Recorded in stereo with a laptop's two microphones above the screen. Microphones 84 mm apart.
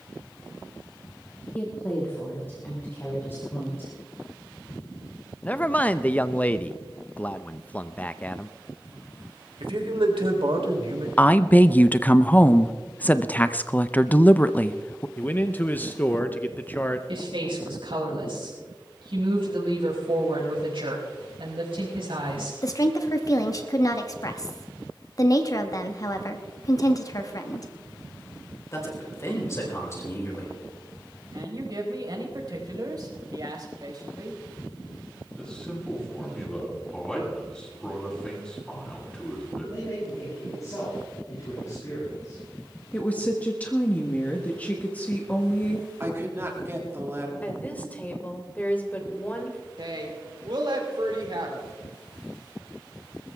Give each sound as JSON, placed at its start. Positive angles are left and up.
{"t": 1.6, "sound": "a woman speaking", "side_deg": 20, "distance_m": 1.4}
{"t": 5.4, "sound": "a man speaking", "side_deg": 15, "distance_m": 0.6}
{"t": 9.6, "sound": "a man speaking", "side_deg": -80, "distance_m": 3.5}
{"t": 11.2, "sound": "a woman speaking", "side_deg": 20, "distance_m": 0.6}
{"t": 15.2, "sound": "a man speaking", "side_deg": 20, "distance_m": 0.7}
{"t": 17.1, "sound": "a woman speaking", "side_deg": -80, "distance_m": 5.0}
{"t": 22.6, "sound": "a woman speaking", "side_deg": 45, "distance_m": 1.4}
{"t": 28.7, "sound": "a man speaking", "side_deg": 35, "distance_m": 4.0}
{"t": 31.3, "sound": "a man speaking", "side_deg": -50, "distance_m": 4.5}
{"t": 35.4, "sound": "a man speaking", "side_deg": 10, "distance_m": 7.5}
{"t": 39.7, "sound": "a man speaking", "side_deg": 40, "distance_m": 8.5}
{"t": 42.9, "sound": "a woman speaking", "side_deg": 20, "distance_m": 1.3}
{"t": 46.0, "sound": "a woman speaking", "side_deg": -30, "distance_m": 2.5}
{"t": 47.4, "sound": "a woman speaking", "side_deg": 20, "distance_m": 3.5}
{"t": 49.8, "sound": "a woman speaking", "side_deg": -60, "distance_m": 3.0}